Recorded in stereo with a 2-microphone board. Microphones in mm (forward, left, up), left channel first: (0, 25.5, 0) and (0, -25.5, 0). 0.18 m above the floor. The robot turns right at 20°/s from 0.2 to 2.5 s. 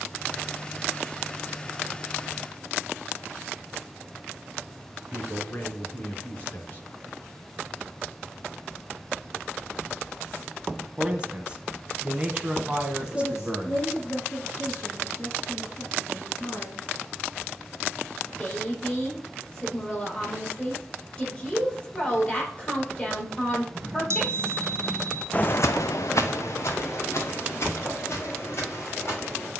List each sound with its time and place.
5.1 s a man speaking: 40° left (ahead or behind), 1.8 m
11.0 s a man speaking: 20° right (ahead or behind), 1.1 m
13.0 s a woman speaking: 50° left (ahead or behind), 2.5 m
18.4 s a woman speaking: 25° left (ahead or behind), 4 m
23.8 s a chime: 60° right (ahead or behind), 1.3 m
25.3 s footsteps: 20° left (ahead or behind), 0.5 m; by 29.5 s 50° left (ahead or behind), 5 m